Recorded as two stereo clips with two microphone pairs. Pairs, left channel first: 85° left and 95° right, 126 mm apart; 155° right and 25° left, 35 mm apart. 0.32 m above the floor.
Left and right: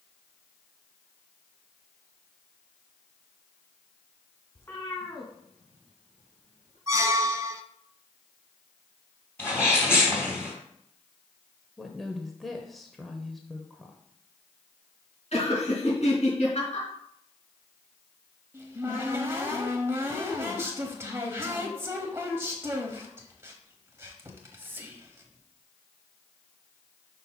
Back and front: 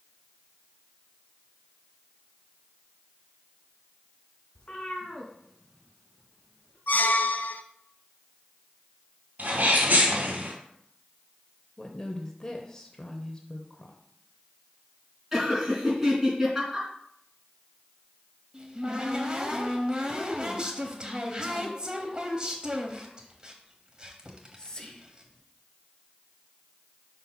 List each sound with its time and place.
4.5 s a cat meowing: 160° left, 1.7 m; by 6.8 s 100° left, 3 m
6.9 s a squeak: 155° right, 0.6 m
9.4 s a sneeze: 15° left, 2.5 m
11.8 s a woman speaking: 175° left, 0.9 m
15.3 s laughter: 105° left, 4 m
18.5 s a cupboard door: 30° right, 1.2 m
24.2 s whispering: 140° right, 0.9 m